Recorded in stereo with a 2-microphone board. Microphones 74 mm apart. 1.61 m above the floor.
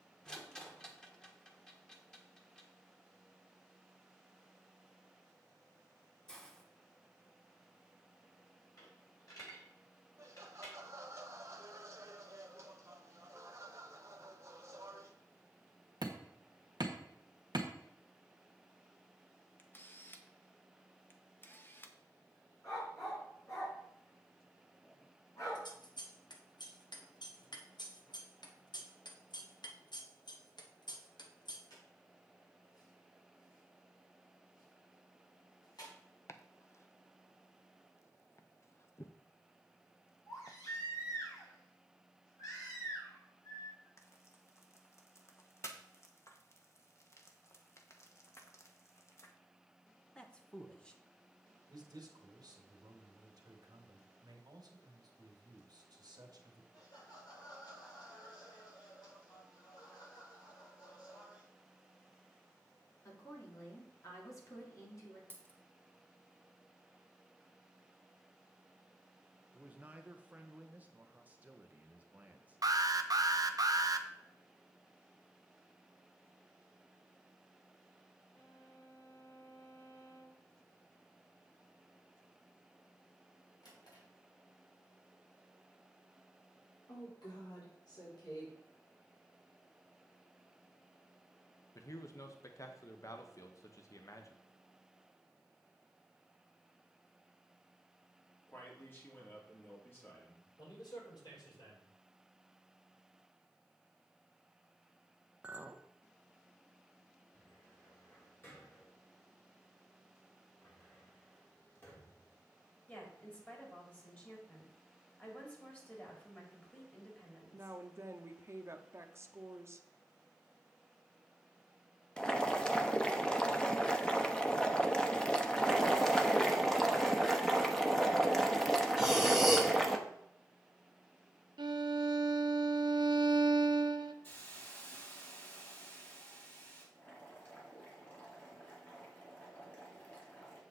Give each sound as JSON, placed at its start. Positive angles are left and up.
{"t": 0.2, "sound": "a rattle", "side_deg": 10, "distance_m": 1.3}
{"t": 6.3, "sound": "a hiss", "side_deg": 10, "distance_m": 1.2}
{"t": 8.8, "sound": "a dropped coin", "side_deg": 55, "distance_m": 3.5}
{"t": 10.2, "sound": "laughter", "side_deg": -40, "distance_m": 1.0}
{"t": 16.0, "sound": "hammering", "side_deg": -75, "distance_m": 1.4}
{"t": 19.6, "sound": "a camera shutter", "side_deg": 30, "distance_m": 0.9}
{"t": 22.6, "sound": "a dog barking", "side_deg": 45, "distance_m": 4.5}
{"t": 25.6, "sound": "scissors", "side_deg": 80, "distance_m": 1.2}
{"t": 31.7, "sound": "a squeak", "side_deg": 65, "distance_m": 5.0}
{"t": 36.3, "sound": "chopping", "side_deg": 40, "distance_m": 0.6}
{"t": 40.3, "sound": "a baby crying", "side_deg": 55, "distance_m": 3.0}
{"t": 44.0, "sound": "frying", "side_deg": 40, "distance_m": 1.1}
{"t": 50.1, "sound": "a man speaking", "side_deg": 15, "distance_m": 1.1}
{"t": 51.7, "sound": "a man speaking", "side_deg": -60, "distance_m": 1.9}
{"t": 56.7, "sound": "laughter", "side_deg": 65, "distance_m": 3.0}
{"t": 63.0, "sound": "a woman speaking", "side_deg": 45, "distance_m": 3.0}
{"t": 65.3, "sound": "a dropped coin", "side_deg": 25, "distance_m": 1.2}
{"t": 69.5, "sound": "a man speaking", "side_deg": -20, "distance_m": 1.1}
{"t": 72.6, "sound": "an alarm", "side_deg": -55, "distance_m": 0.7}
{"t": 78.3, "sound": "a violin", "side_deg": 45, "distance_m": 2.0}
{"t": 83.6, "sound": "a drawer", "side_deg": 75, "distance_m": 3.0}
{"t": 86.9, "sound": "a woman speaking", "side_deg": 75, "distance_m": 4.5}
{"t": 91.8, "sound": "a man speaking", "side_deg": 45, "distance_m": 1.0}
{"t": 98.5, "sound": "a man speaking", "side_deg": 30, "distance_m": 3.0}
{"t": 100.6, "sound": "a man speaking", "side_deg": 70, "distance_m": 5.5}
{"t": 105.4, "sound": "a clink", "side_deg": -20, "distance_m": 0.8}
{"t": 107.3, "sound": "a cupboard door", "side_deg": 30, "distance_m": 3.0}
{"t": 112.9, "sound": "a woman speaking", "side_deg": 20, "distance_m": 3.5}
{"t": 117.5, "sound": "a woman speaking", "side_deg": -35, "distance_m": 0.7}
{"t": 122.2, "sound": "boiling", "side_deg": 10, "distance_m": 0.8}
{"t": 125.6, "sound": "boiling", "side_deg": 5, "distance_m": 1.0}
{"t": 129.0, "sound": "breathing", "side_deg": -5, "distance_m": 1.7}
{"t": 131.6, "sound": "a violin", "side_deg": -85, "distance_m": 0.5}
{"t": 134.2, "sound": "a hiss", "side_deg": 35, "distance_m": 3.5}
{"t": 136.9, "sound": "boiling", "side_deg": 25, "distance_m": 3.5}